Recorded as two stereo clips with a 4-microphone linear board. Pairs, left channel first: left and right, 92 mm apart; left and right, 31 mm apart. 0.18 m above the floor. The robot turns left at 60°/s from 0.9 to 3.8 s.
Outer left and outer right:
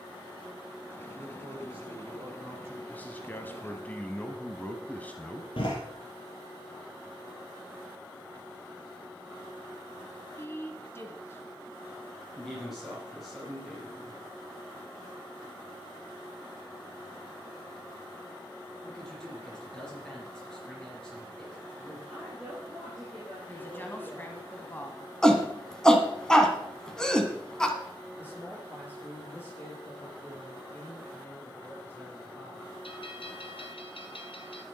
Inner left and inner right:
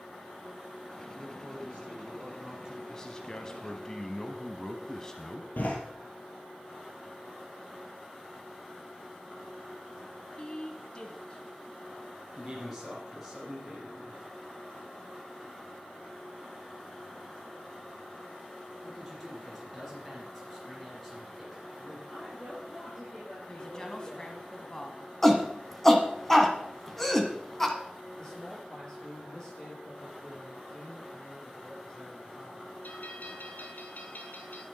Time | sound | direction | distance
1.1 | a man speaking | 65° right | 5 m
2.9 | a man speaking | 20° left (ahead or behind) | 1.0 m
5.6 | a door slam | 75° left (ahead or behind) | 3.5 m
10.4 | a woman speaking | 30° left (ahead or behind) | 1.7 m
12.4 | a man speaking | centre (ahead or behind) | 3.5 m
18.9 | a man speaking | 5° left (ahead or behind) | 3.5 m
22.1 | a woman speaking | 10° left (ahead or behind) | 4 m
23.5 | a woman speaking | 25° left (ahead or behind) | 1.6 m
25.2 | a shout | 10° left (ahead or behind) | 1.4 m
28.2 | a man speaking | 25° left (ahead or behind) | 5 m
32.8 | a bell | 75° left (ahead or behind) | 1.4 m